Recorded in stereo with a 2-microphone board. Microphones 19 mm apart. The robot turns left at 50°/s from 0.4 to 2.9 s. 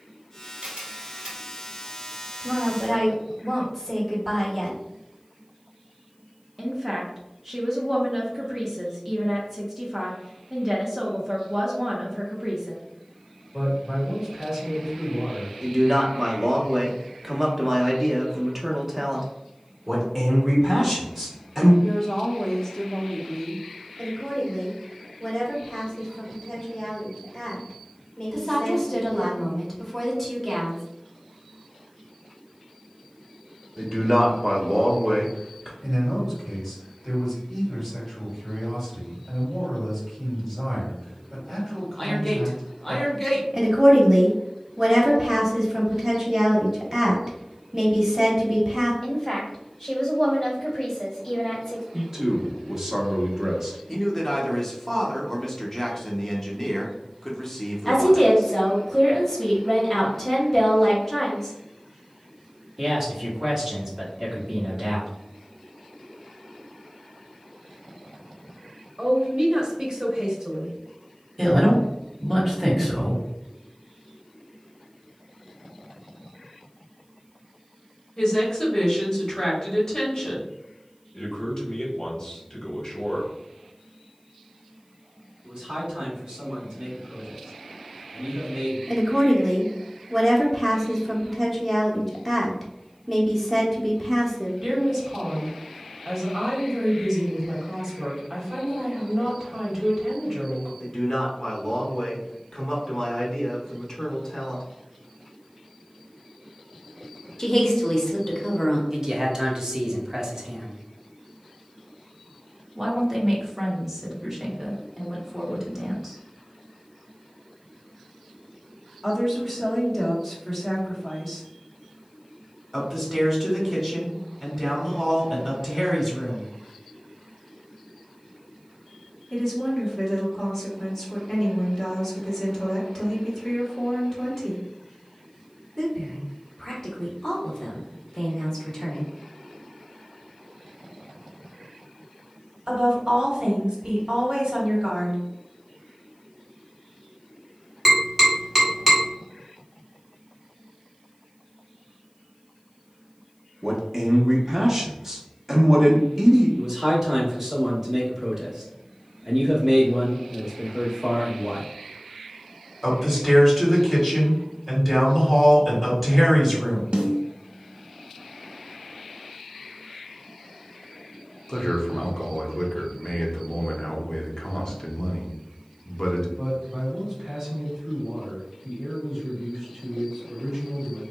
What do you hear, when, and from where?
0.6 s a camera shutter: 70° right (ahead or behind), 1.7 m
2.4 s a woman speaking: 25° right (ahead or behind), 1.4 m; by 4.8 s centre (ahead or behind), 1.4 m
6.6 s a woman speaking: 5° right (ahead or behind), 0.7 m
13.5 s a man speaking: 15° right (ahead or behind), 1.4 m
15.6 s a man speaking: 15° right (ahead or behind), 0.8 m
19.9 s a man speaking: 15° right (ahead or behind), 1.2 m
21.8 s a woman speaking: 25° left (ahead or behind), 0.6 m
24.0 s a woman speaking: 30° left (ahead or behind), 1.6 m
28.3 s a woman speaking: 5° left (ahead or behind), 1.1 m
33.8 s a man speaking: 15° right (ahead or behind), 1.0 m
35.8 s a man speaking: centre (ahead or behind), 1.9 m
42.0 s a man speaking: 10° left (ahead or behind), 0.9 m
43.5 s a woman speaking: 30° right (ahead or behind), 1.3 m
49.0 s a woman speaking: 10° left (ahead or behind), 1.7 m
51.9 s a man speaking: 25° right (ahead or behind), 0.8 m
53.9 s a man speaking: 10° left (ahead or behind), 0.7 m
57.9 s a woman speaking: 10° left (ahead or behind), 1.3 m
62.8 s a man speaking: 25° right (ahead or behind), 1.4 m
69.0 s a woman speaking: 35° right (ahead or behind), 1.0 m
71.4 s a man speaking: 15° right (ahead or behind), 1.5 m
78.2 s a woman speaking: 30° left (ahead or behind), 1.6 m
81.1 s a man speaking: 35° left (ahead or behind), 1.4 m
85.4 s a man speaking: 40° right (ahead or behind), 1.6 m
88.9 s a woman speaking: 5° right (ahead or behind), 0.9 m
94.6 s a woman speaking: 15° right (ahead or behind), 1.6 m
100.8 s a man speaking: 30° left (ahead or behind), 1.3 m
107.4 s a woman speaking: 30° left (ahead or behind), 0.9 m
108.9 s a man speaking: 30° right (ahead or behind), 0.8 m
112.8 s a woman speaking: 10° right (ahead or behind), 1.1 m
119.0 s a woman speaking: 5° left (ahead or behind), 1.1 m
122.7 s a man speaking: 15° right (ahead or behind), 1.2 m
129.3 s a woman speaking: 15° left (ahead or behind), 1.5 m
135.8 s a woman speaking: 20° left (ahead or behind), 1.7 m
142.7 s a woman speaking: 60° right (ahead or behind), 1.4 m
147.8 s tapping: 5° right (ahead or behind), 1.9 m
153.6 s a man speaking: 15° right (ahead or behind), 0.7 m
156.6 s a man speaking: 20° right (ahead or behind), 0.9 m
162.8 s a man speaking: 5° right (ahead or behind), 1.7 m
166.9 s a snare drum: 75° right (ahead or behind), 0.7 m
171.5 s a man speaking: 30° left (ahead or behind), 0.7 m
176.4 s a man speaking: 25° right (ahead or behind), 1.7 m